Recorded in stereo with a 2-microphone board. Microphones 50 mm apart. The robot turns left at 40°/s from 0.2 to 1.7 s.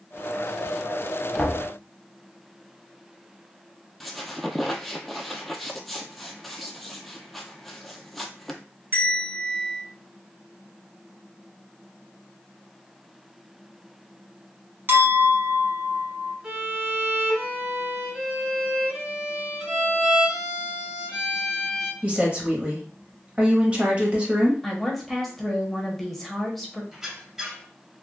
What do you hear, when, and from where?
1.4 s knocking: 30° left (ahead or behind), 1.0 m; by 1.6 s 20° left (ahead or behind), 1.0 m
4.0 s a squeak: 5° left (ahead or behind), 0.6 m
8.9 s a bell: 45° right (ahead or behind), 1.4 m
14.9 s a clink: 45° right (ahead or behind), 1.2 m
16.4 s a violin: 15° right (ahead or behind), 1.9 m
22.0 s a woman speaking: 25° right (ahead or behind), 1.1 m
24.6 s a woman speaking: 5° left (ahead or behind), 0.9 m
26.9 s a squeak: 5° right (ahead or behind), 1.0 m